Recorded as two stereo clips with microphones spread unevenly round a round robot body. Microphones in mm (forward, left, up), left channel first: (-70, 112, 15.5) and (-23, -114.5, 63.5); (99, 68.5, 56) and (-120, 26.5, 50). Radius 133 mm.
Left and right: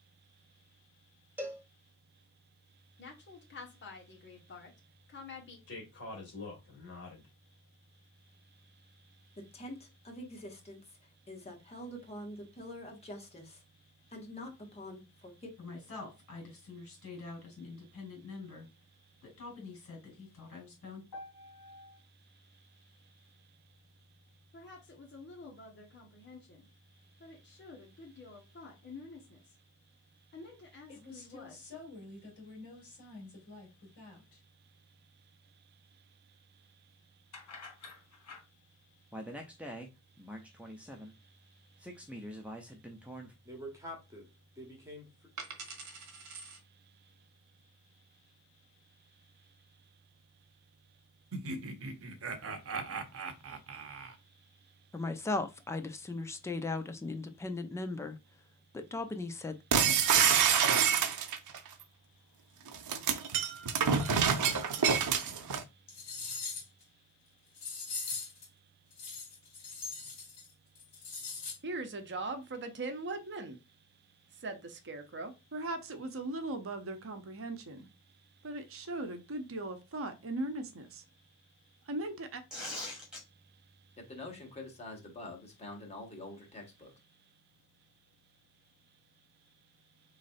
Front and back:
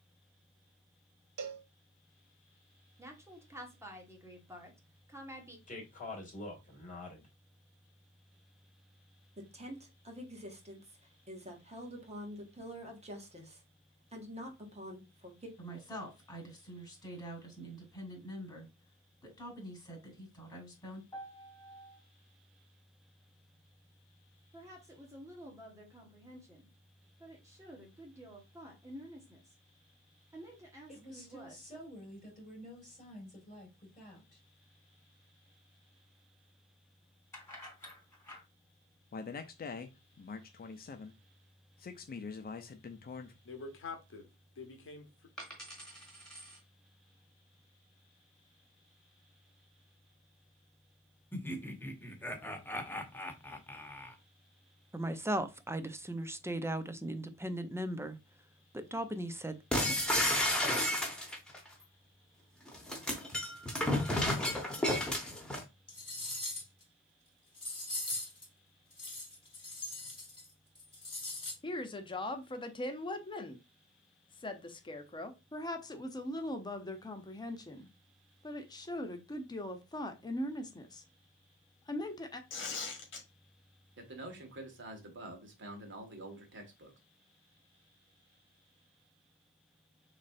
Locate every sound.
1.4 s a cowbell: 155° right, 0.6 m
3.0 s a woman speaking: 115° left, 1.7 m
5.7 s a man speaking: 65° left, 2.5 m
9.4 s a woman speaking: 140° left, 1.5 m
15.6 s a woman speaking: 85° left, 3 m
21.1 s a piano: 80° left, 2 m
24.5 s a woman speaking: 115° left, 1.3 m
30.9 s a woman speaking: 70° left, 3 m
37.3 s keys jangling: 90° left, 3 m
39.1 s a man speaking: 20° left, 0.6 m
43.5 s a man speaking: 5° left, 1.0 m
45.4 s a dropped coin: 75° right, 0.9 m
51.3 s laughter: 70° right, 0.9 m
54.9 s a woman speaking: 130° left, 0.6 m
59.7 s breaking glass: 75° right, 0.6 m
65.9 s cutlery clinking: 80° left, 3 m
71.6 s a woman speaking: 50° right, 0.7 m
75.5 s a woman speaking: 60° right, 0.7 m
82.5 s tearing paper: 20° left, 1.7 m
84.0 s a man speaking: 160° left, 1.7 m